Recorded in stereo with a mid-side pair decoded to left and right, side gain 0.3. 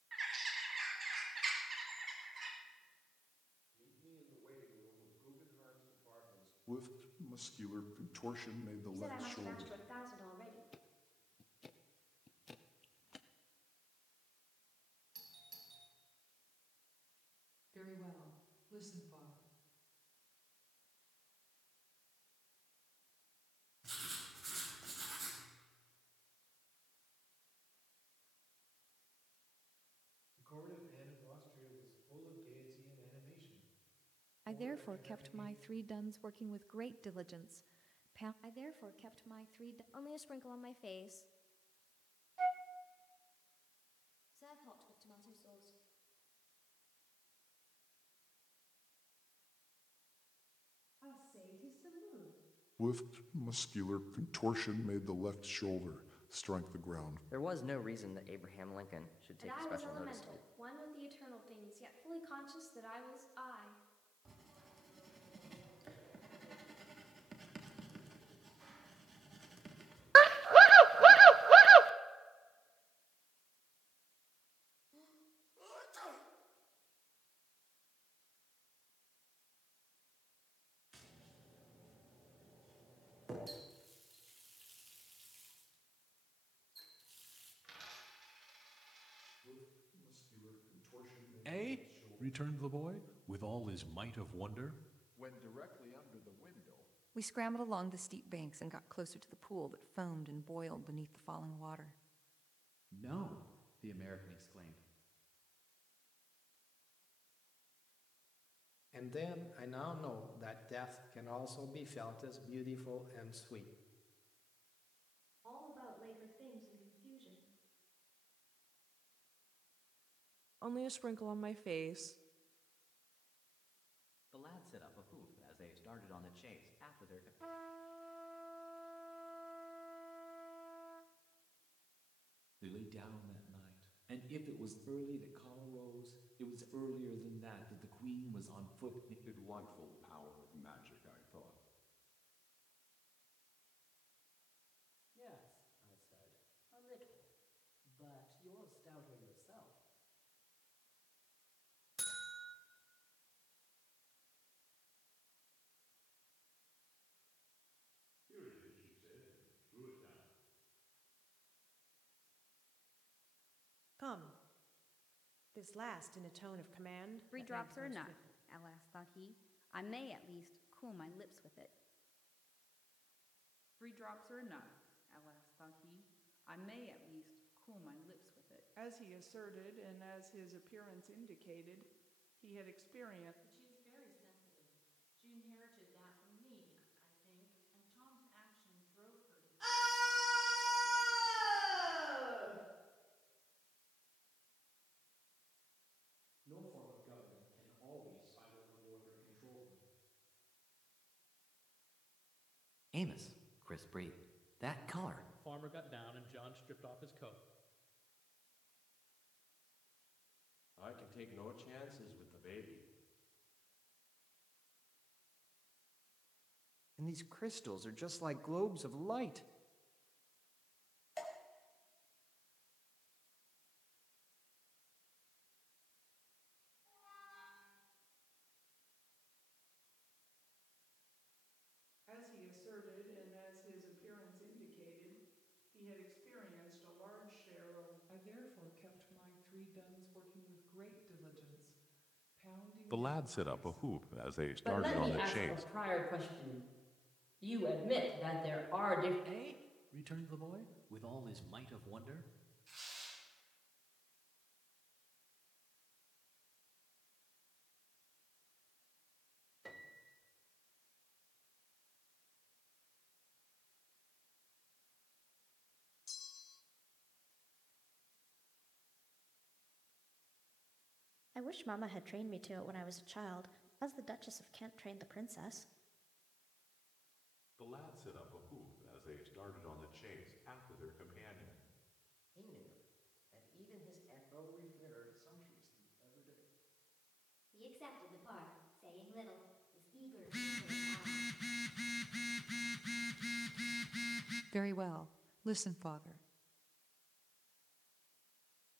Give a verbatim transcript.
With muscular contortion made the left shoulder. You said I must have asked for a thousand already. Very well. Listen, Father. The court of Anne of Austria was full of gaiety and animation. I therefore kept my three duns working with great diligence. Pa- I therefore kept my three duns... Only a sprinkle on my face. Serve hot with tomato sauce. I'll say it is the move. With muscular contortion made the left shoulder strike the ground. There was no reason that Abraham Lincoln should take but special notice of it. One with the eternal things, yet fully conscious that I was I. Eh? Returned the boy, with all his might of wonder. When directly under the window. We scrambled along the steep banks and got closer to the pool that foamed and boiled beneath the falling water. No, the American exclaimed. And then I now know that death can also be felt as beautiful and sweet. All about later things and confusion. Only a sprinkle on my face. The lad set up a hoof as they started on the chase after their... They lay down that night, and if it was early that Carl rose, it was earlier than that that the queen was on foot. It was full power of magic, I thought. Yes, I said, a little. But you're stouter yourself. Come. This last in a tone of command. Three drops are enough, alas, thought he. I may at least cool my lips with it. Three drops are enough, alas, thought he. I may at least cool my lips with it. As he asserted, and as his appearance indicated, he had experienced. But she is very sensitive. She inherited that from me, I think, and Tom's action drove her to... No form of government can always silently order control. Amos, Chris breathed. That color. Farmer got down and John stripped off his coat. I can take no chances with the baby. And these crystals are just like globes of light. As he asserted, and as his appearance indicated, he had experienced a large share of... I therefore kept my three duns working with great diligence, pounding... The lad set up a hoop as they started on the chase. But let me ask a prior question. You admit that there are different... Eh? Returned the boy, with all his might of wonder. I wish Mama had trained me to it when I was a child, as the Duchess of Kent trained the princess. The lad set up a hoop as they started on the chase after their companion. He knew that even his echo referred assumptions he ever did. He accepted the part, saying little, was eager to Very well. Listen, Father.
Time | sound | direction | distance
0.1 | a bird | 50° right | 4 m
3.7 | a man speaking | 60° right | 6.5 m
6.7 | a man speaking | 20° left | 2.5 m
8.9 | a woman speaking | 10° left | 8 m
10.7 | ticking | 40° left | 1.0 m
15.2 | a doorbell | 60° right | 4.5 m
17.7 | a woman speaking | 35° right | 8.5 m
23.8 | writing | 50° right | 6 m
30.4 | a man speaking | 50° right | 7.5 m
34.5 | a woman speaking | 55° right | 0.6 m
38.4 | a woman speaking | 55° right | 1.3 m
39.9 | a woman speaking | 40° left | 0.9 m
42.4 | a flute | 65° right | 1.2 m
44.4 | a woman speaking | 60° left | 4 m
51.0 | a woman speaking | 10° right | 5 m
52.8 | a man speaking | 25° left | 1.1 m
57.3 | a man speaking | 45° left | 1.3 m
59.4 | a woman speaking | 15° right | 4 m
64.2 | writing | 45° right | 3 m
70.2 | a scream | 60° right | 0.7 m
74.9 | a sneeze | 10° right | 4 m
80.9 | tapping | 45° right | 8 m
83.5 | a running tap | 30° right | 3.5 m
87.6 | a dropped coin | 55° right | 7.5 m
89.4 | a man speaking | 20° right | 9 m
91.5 | a man speaking | 25° right | 1.3 m
95.2 | a man speaking | 35° left | 3 m
97.2 | a woman speaking | 35° right | 0.5 m
102.9 | a man speaking | 30° right | 1.8 m
108.9 | a man speaking | 50° left | 2 m
115.4 | a woman speaking | 50° right | 8.5 m
120.6 | a woman speaking | 65° right | 0.6 m
124.3 | a man speaking | 40° left | 3 m
127.4 | a trumpet | 30° right | 1.3 m
132.6 | a man speaking | 70° right | 2.5 m
139.2 | a man speaking | 40° left | 3 m
145.2 | a man speaking | 10° left | 6 m
152.0 | a buzzer | 5° right | 3.5 m
158.3 | a man speaking | 60° right | 5 m
164.0 | a woman speaking | 65° right | 1.2 m
167.3 | a woman speaking | 40° left | 1.2 m
173.8 | a woman speaking | 10° left | 3 m
178.8 | a woman speaking | 70° right | 1.6 m
183.4 | a woman speaking | 40° right | 9.5 m
189.6 | a scream | 30° right | 6.5 m
196.4 | a man speaking | 70° right | 5.5 m
202.9 | a man speaking | 15° right | 1.9 m
205.3 | a man speaking | 15° right | 1.7 m
210.8 | a man speaking | 70° left | 3 m
217.0 | a man speaking | 20° right | 1.2 m
221.2 | dripping | 10° left | 4 m
226.8 | a squeak | 15° left | 6.5 m
232.1 | a woman speaking | 60° right | 8 m
238.1 | a woman speaking | 25° right | 8.5 m
242.9 | a man speaking | 10° left | 0.8 m
244.7 | a man speaking | straight ahead | 7.5 m
249.2 | a man speaking | 60° right | 1.8 m
252.7 | tearing paper | 50° right | 8 m
259.6 | a piano | 30° right | 2 m
266.1 | a bell | 65° left | 0.7 m
271.4 | a woman speaking | 40° right | 1.1 m
277.6 | a man speaking | 30° left | 5 m
282.4 | a man speaking | 5° right | 8 m
284.3 | a man speaking | 65° right | 5.5 m
287.5 | a woman speaking | 5° right | 6 m
290.2 | a phone buzzing | 20° left | 1.3 m
294.5 | a woman speaking | 20° right | 0.6 m